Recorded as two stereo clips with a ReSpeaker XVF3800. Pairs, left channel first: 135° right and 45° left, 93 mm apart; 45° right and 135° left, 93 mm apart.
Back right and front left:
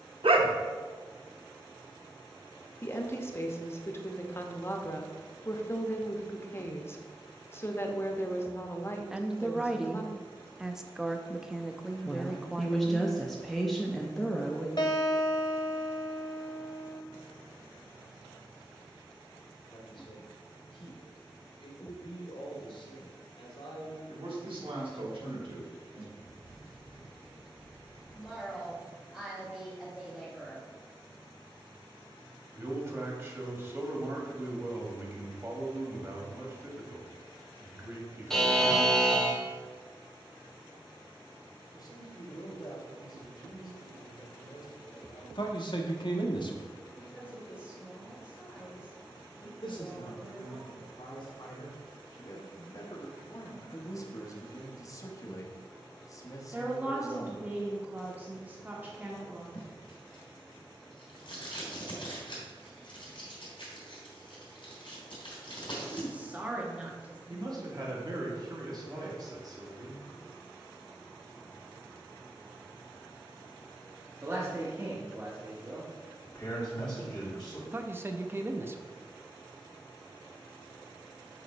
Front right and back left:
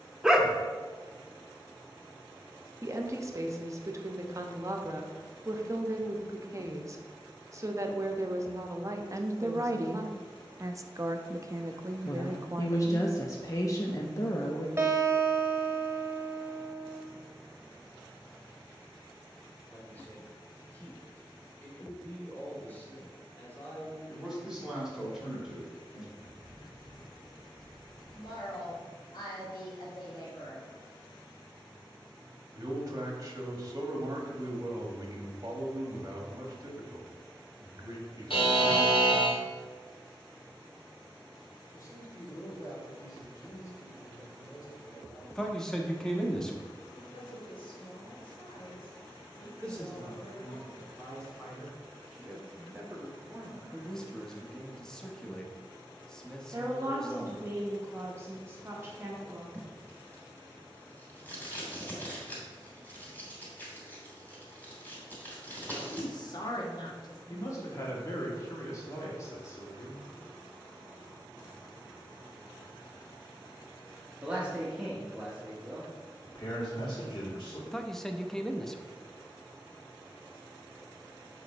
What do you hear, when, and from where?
0.2 s a dog barking: 50° left, 0.6 m
2.8 s a woman speaking: 175° left, 0.8 m
9.1 s a woman speaking: 125° left, 0.5 m
12.0 s a woman speaking: 50° right, 0.6 m
14.8 s a guitar: 160° right, 0.9 m
19.7 s a man speaking: 115° right, 2 m
24.1 s a man speaking: 50° left, 2.5 m
26.2 s a bird: 45° left, 1.3 m
28.1 s a woman speaking: 45° right, 1.3 m
32.5 s a man speaking: 95° left, 1.5 m
38.3 s a buzzer: 50° right, 1.2 m
41.7 s a man speaking: 95° right, 1.9 m
45.4 s a man speaking: 125° right, 1.0 m
47.0 s a woman speaking: 35° right, 1.9 m
49.6 s a man speaking: 125° right, 1.5 m
51.9 s a man speaking: 160° right, 1.0 m
53.7 s a man speaking: 125° right, 0.9 m
56.5 s a woman speaking: 100° left, 1.0 m
59.5 s tape being pulled: 115° right, 2.5 m
65.9 s a woman speaking: 25° right, 1.3 m
67.3 s a man speaking: 5° left, 1.8 m
74.2 s a man speaking: 65° left, 1.1 m
76.2 s a man speaking: 70° right, 2 m
77.7 s a man speaking: 35° left, 0.5 m